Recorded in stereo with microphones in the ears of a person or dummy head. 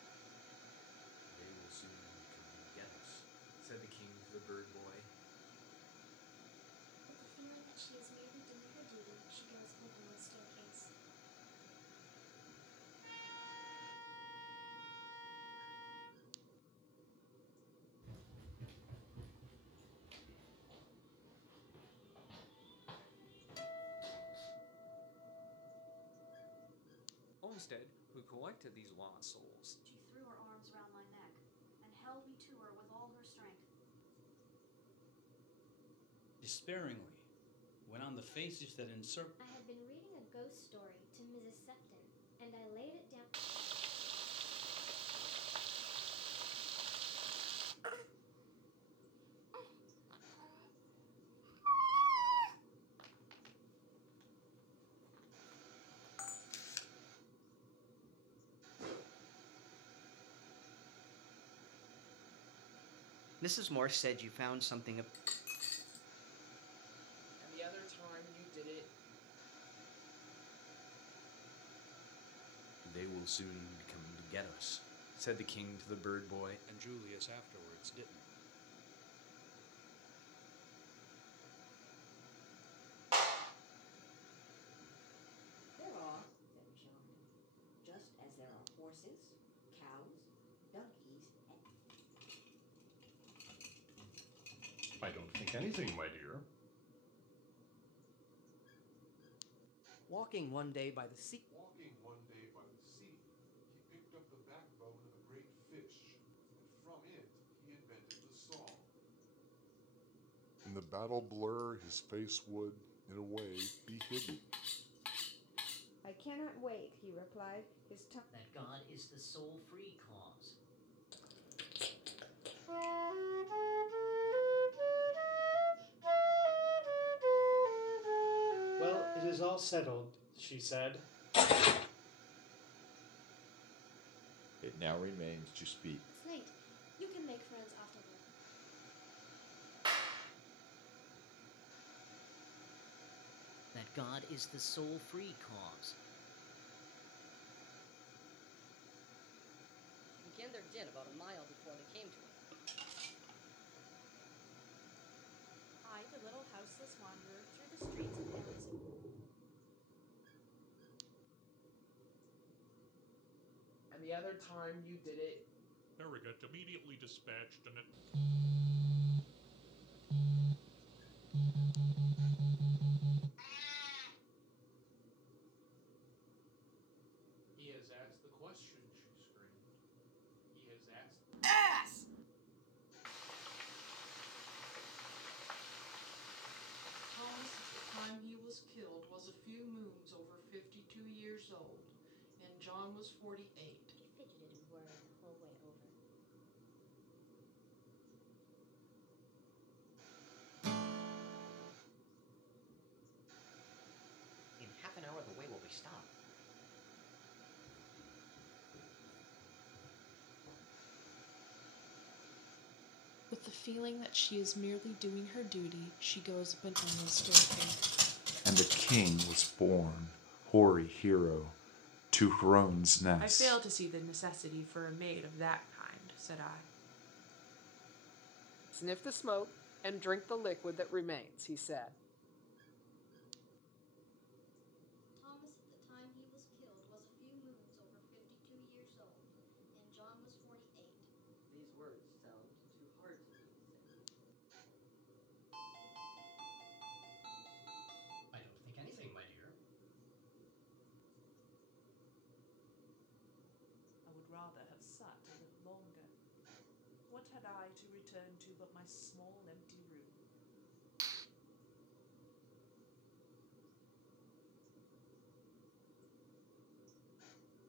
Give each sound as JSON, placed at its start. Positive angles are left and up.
{"t": 1.3, "sound": "a man speaking", "side_deg": 70, "distance_m": 2.5}
{"t": 7.1, "sound": "a woman speaking", "side_deg": -80, "distance_m": 2.0}
{"t": 13.0, "sound": "a trumpet", "side_deg": -75, "distance_m": 5.5}
{"t": 18.0, "sound": "running footsteps", "side_deg": -50, "distance_m": 3.5}
{"t": 23.6, "sound": "a guitar", "side_deg": 25, "distance_m": 2.5}
{"t": 27.4, "sound": "a man speaking", "side_deg": 80, "distance_m": 1.1}
{"t": 29.9, "sound": "a woman speaking", "side_deg": -75, "distance_m": 5.5}
{"t": 36.4, "sound": "a man speaking", "side_deg": 50, "distance_m": 1.4}
{"t": 39.4, "sound": "a woman speaking", "side_deg": 50, "distance_m": 2.5}
{"t": 43.3, "sound": "frying", "side_deg": -30, "distance_m": 0.6}
{"t": 47.8, "sound": "a baby crying", "side_deg": -20, "distance_m": 0.9}
{"t": 53.0, "sound": "footsteps", "side_deg": -75, "distance_m": 6.0}
{"t": 56.2, "sound": "a camera shutter", "side_deg": 20, "distance_m": 1.2}
{"t": 58.8, "sound": "a whoosh", "side_deg": -45, "distance_m": 2.0}
{"t": 63.4, "sound": "a man speaking", "side_deg": -65, "distance_m": 0.8}
{"t": 65.1, "sound": "a dropped coin", "side_deg": 20, "distance_m": 0.7}
{"t": 67.4, "sound": "a woman speaking", "side_deg": -60, "distance_m": 3.0}
{"t": 72.8, "sound": "a man speaking", "side_deg": 70, "distance_m": 0.9}
{"t": 76.7, "sound": "a man speaking", "side_deg": -40, "distance_m": 0.9}
{"t": 83.1, "sound": "a clap", "side_deg": -25, "distance_m": 4.5}
{"t": 85.8, "sound": "a woman speaking", "side_deg": 45, "distance_m": 2.5}
{"t": 91.7, "sound": "a rattle", "side_deg": 15, "distance_m": 2.5}
{"t": 95.0, "sound": "a man speaking", "side_deg": -5, "distance_m": 1.8}
{"t": 100.1, "sound": "a man speaking", "side_deg": 55, "distance_m": 0.8}
{"t": 101.5, "sound": "a man speaking", "side_deg": -15, "distance_m": 5.0}
{"t": 108.1, "sound": "crushing", "side_deg": -40, "distance_m": 2.5}
{"t": 110.7, "sound": "a man speaking", "side_deg": -15, "distance_m": 0.5}
{"t": 113.4, "sound": "cutlery clinking", "side_deg": 15, "distance_m": 0.5}
{"t": 116.0, "sound": "a woman speaking", "side_deg": 30, "distance_m": 1.0}
{"t": 118.3, "sound": "a man speaking", "side_deg": 20, "distance_m": 3.5}
{"t": 121.1, "sound": "chewing", "side_deg": 75, "distance_m": 1.8}
{"t": 122.7, "sound": "a flute", "side_deg": -20, "distance_m": 1.0}
{"t": 128.8, "sound": "a man speaking", "side_deg": 25, "distance_m": 2.5}
{"t": 131.3, "sound": "tearing paper", "side_deg": 40, "distance_m": 0.9}
{"t": 134.6, "sound": "a man speaking", "side_deg": -35, "distance_m": 1.0}
{"t": 136.1, "sound": "a woman speaking", "side_deg": 50, "distance_m": 2.0}
{"t": 139.8, "sound": "a clap", "side_deg": -15, "distance_m": 1.4}
{"t": 143.7, "sound": "a man speaking", "side_deg": 70, "distance_m": 0.6}
{"t": 150.2, "sound": "a man speaking", "side_deg": -5, "distance_m": 1.3}
{"t": 152.5, "sound": "crumpling", "side_deg": -35, "distance_m": 1.4}
{"t": 155.8, "sound": "a woman speaking", "side_deg": -15, "distance_m": 1.6}
{"t": 157.8, "sound": "a splash", "side_deg": -5, "distance_m": 1.9}
{"t": 163.9, "sound": "a woman speaking", "side_deg": 25, "distance_m": 2.0}
{"t": 166.0, "sound": "a man speaking", "side_deg": -65, "distance_m": 1.0}
{"t": 167.9, "sound": "a phone buzzing", "side_deg": -25, "distance_m": 0.5}
{"t": 173.4, "sound": "a cat meowing", "side_deg": 65, "distance_m": 1.8}
{"t": 177.6, "sound": "a man speaking", "side_deg": -15, "distance_m": 5.0}
{"t": 181.3, "sound": "a shout", "side_deg": -85, "distance_m": 1.5}
{"t": 183.1, "sound": "frying", "side_deg": 10, "distance_m": 1.4}
{"t": 187.1, "sound": "a woman speaking", "side_deg": -85, "distance_m": 6.0}
{"t": 194.0, "sound": "a woman speaking", "side_deg": -10, "distance_m": 2.5}
{"t": 200.6, "sound": "a guitar", "side_deg": -70, "distance_m": 1.2}
{"t": 204.6, "sound": "a man speaking", "side_deg": -5, "distance_m": 1.7}
{"t": 207.7, "sound": "footsteps", "side_deg": 40, "distance_m": 2.5}
{"t": 213.3, "sound": "a woman speaking", "side_deg": 50, "distance_m": 0.9}
{"t": 216.8, "sound": "typing on a keyboard", "side_deg": -20, "distance_m": 5.0}
{"t": 218.4, "sound": "a man speaking", "side_deg": 55, "distance_m": 0.8}
{"t": 223.2, "sound": "a woman speaking", "side_deg": -65, "distance_m": 1.2}
{"t": 228.7, "sound": "a woman speaking", "side_deg": 15, "distance_m": 0.6}
{"t": 235.2, "sound": "a woman speaking", "side_deg": 85, "distance_m": 4.0}
{"t": 241.5, "sound": "a man speaking", "side_deg": -80, "distance_m": 5.0}
{"t": 245.5, "sound": "a ringtone", "side_deg": -30, "distance_m": 3.5}
{"t": 248.3, "sound": "a man speaking", "side_deg": -85, "distance_m": 6.0}
{"t": 254.1, "sound": "a woman speaking", "side_deg": 50, "distance_m": 1.8}
{"t": 261.0, "sound": "a finger snap", "side_deg": -15, "distance_m": 0.6}